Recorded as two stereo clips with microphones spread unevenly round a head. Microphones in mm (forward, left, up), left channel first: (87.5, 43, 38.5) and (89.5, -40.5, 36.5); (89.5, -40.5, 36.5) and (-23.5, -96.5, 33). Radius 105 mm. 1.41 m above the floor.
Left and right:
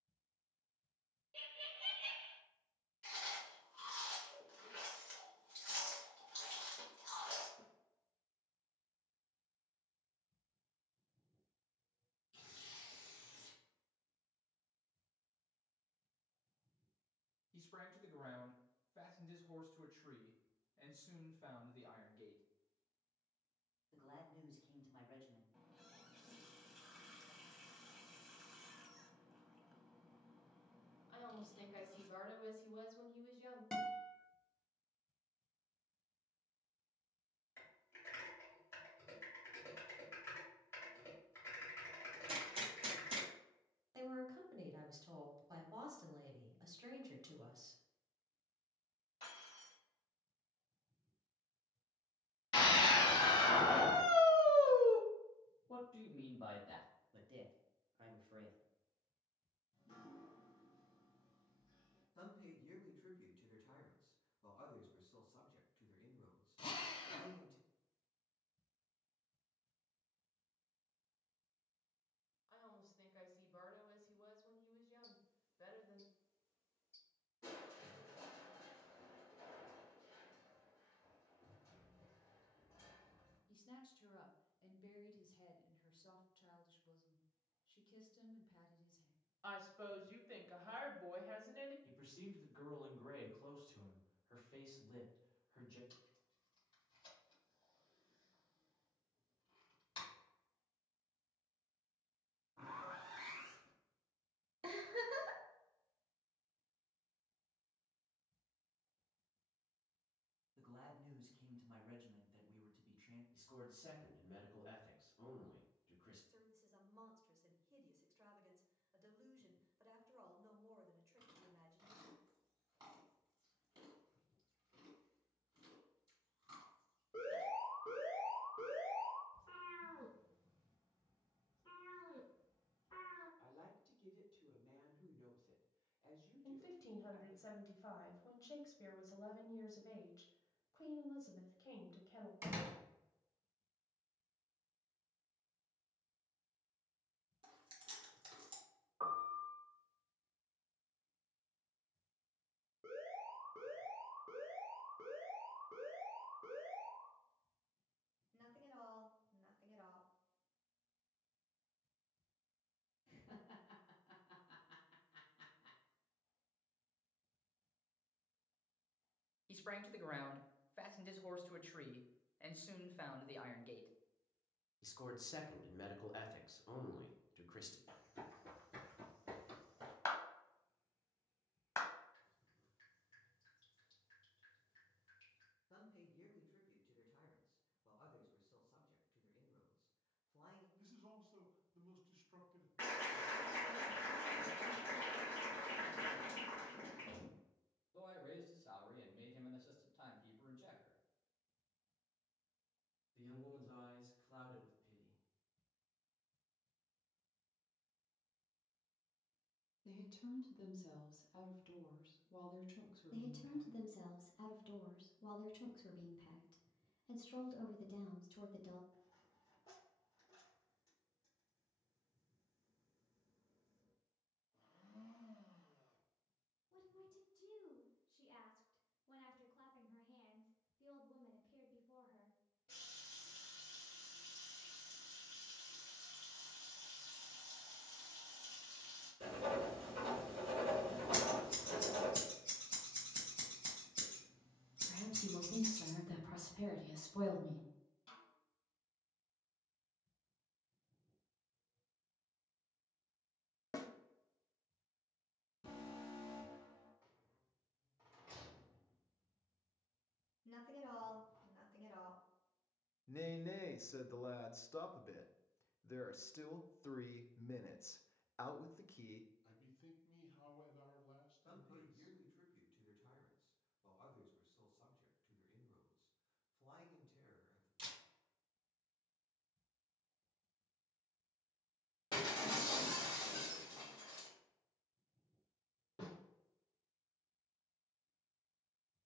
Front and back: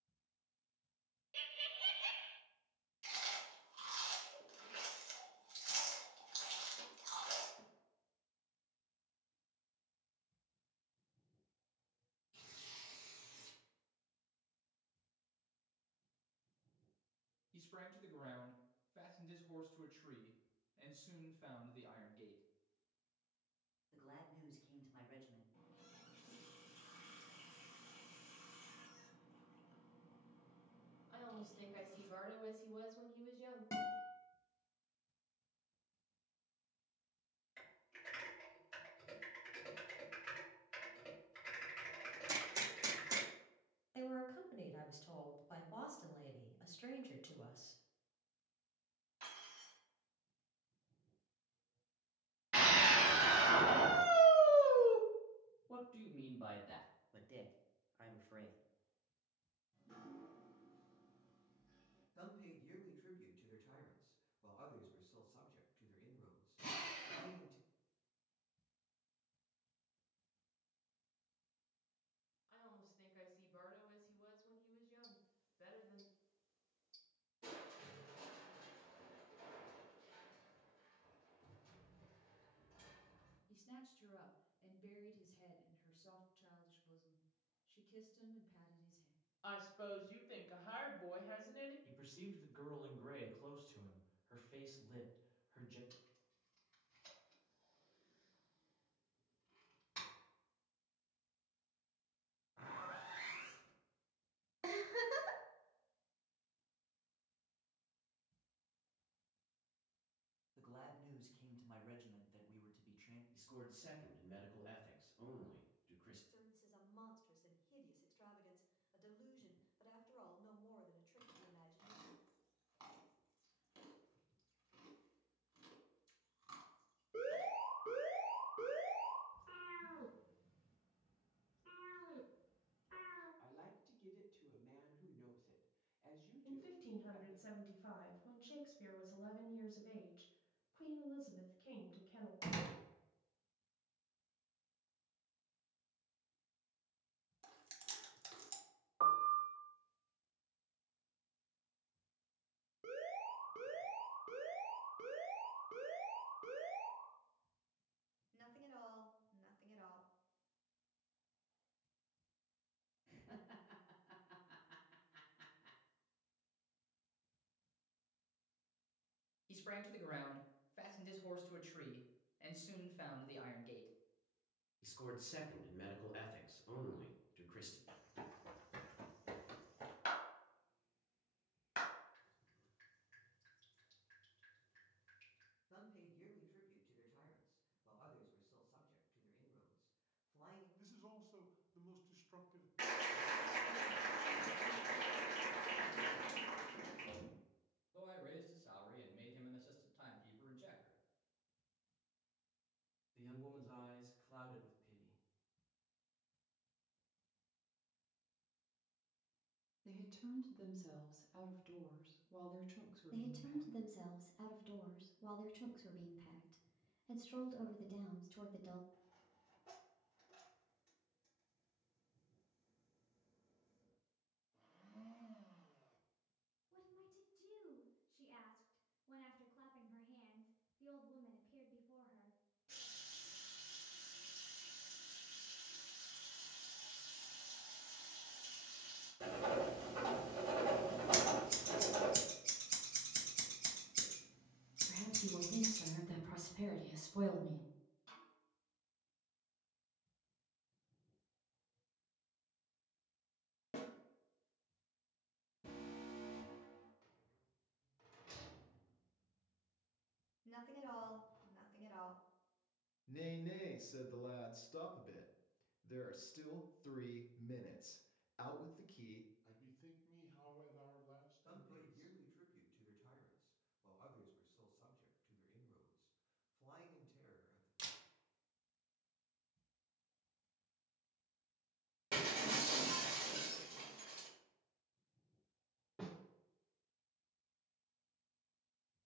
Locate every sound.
1.3 s laughter: 140° right, 0.6 m; by 2.4 s 70° right, 0.8 m
3.0 s chewing: 175° left, 0.9 m
7.6 s a snare drum: 105° left, 1.6 m
12.3 s tearing paper: 95° left, 2.0 m
17.5 s a man speaking: 150° left, 1.5 m
23.9 s a man speaking: 125° left, 1.9 m
25.5 s a running tap: straight ahead, 0.9 m
31.1 s a woman speaking: 100° left, 1.0 m
33.7 s a guitar: 25° left, 0.5 m
37.6 s typing on a keyboard: 115° left, 1.3 m
42.2 s a gunshot: 90° right, 0.8 m
43.9 s a woman speaking: 45° right, 1.2 m
49.2 s cutlery clinking: 145° left, 1.6 m
52.5 s a scream: 125° left, 0.9 m
55.7 s a man speaking: 125° left, 0.8 m
57.1 s a man speaking: 80° right, 0.8 m
59.7 s dripping: 115° left, 0.8 m
62.1 s a man speaking: 100° left, 2.0 m
66.6 s a drill: 80° left, 0.6 m
72.5 s a woman speaking: 50° left, 0.8 m
75.0 s ticking: 145° left, 0.6 m
77.4 s crushing: 150° left, 1.1 m
83.5 s a woman speaking: 75° left, 0.9 m
89.4 s a woman speaking: 35° right, 1.3 m
91.8 s a man speaking: 120° left, 2.0 m
95.9 s tape being pulled: 110° left, 2.0 m
102.6 s a zipper: 85° right, 1.6 m
104.6 s a giggle: 85° right, 0.7 m
110.6 s a man speaking: 110° right, 0.8 m
113.3 s a man speaking: 110° left, 1.0 m
116.3 s a woman speaking: 35° right, 1.1 m
121.2 s chewing: 115° right, 1.6 m
127.1 s an alarm: 145° left, 1.4 m
129.3 s a cat meowing: 125° left, 1.9 m
133.4 s a woman speaking: 110° left, 1.7 m
136.4 s a woman speaking: 55° left, 0.8 m
142.4 s a door slam: 30° right, 1.4 m
147.4 s chewing: 110° right, 0.8 m
149.0 s a piano: 110° right, 0.5 m
152.8 s an alarm: 140° right, 0.5 m
158.3 s a woman speaking: 165° right, 0.8 m
163.1 s laughter: 125° left, 1.0 m
169.5 s a man speaking: 20° left, 0.8 m
174.8 s a man speaking: 55° left, 0.6 m
177.9 s running footsteps: 130° left, 1.7 m; by 179.9 s 85° right, 1.8 m
180.1 s a clap: 35° left, 0.9 m
182.1 s dripping: 130° left, 1.7 m
185.7 s a man speaking: 65° left, 0.8 m
190.8 s a man speaking: 85° right, 0.9 m
192.8 s a clap: 170° left, 0.6 m
197.9 s a man speaking: 125° left, 1.9 m
203.2 s a man speaking: 120° left, 2.0 m
209.8 s a woman speaking: 120° left, 0.7 m
213.1 s a woman speaking: 110° left, 0.6 m
218.9 s a dropped coin: 120° left, 1.4 m
224.5 s a blender: 120° left, 0.6 m
226.7 s a woman speaking: 100° left, 0.8 m
232.7 s a running tap: 145° left, 1.5 m
239.2 s writing: 100° right, 1.2 m
241.1 s scissors: 155° right, 0.8 m
244.9 s a woman speaking: 130° left, 1.7 m
248.1 s a snare drum: 100° left, 1.9 m
253.7 s a snare drum: 50° left, 0.5 m
255.6 s an alarm: 90° left, 1.7 m
257.0 s a rattle: 130° right, 1.0 m
260.4 s a woman speaking: 100° left, 2.0 m
263.1 s a man speaking: 30° left, 0.6 m
269.4 s a man speaking: 105° left, 0.6 m
271.4 s a man speaking: 100° left, 1.7 m
277.8 s a camera shutter: 95° right, 1.1 m
282.1 s breaking glass: 145° left, 1.2 m
286.0 s a snare drum: 115° left, 1.8 m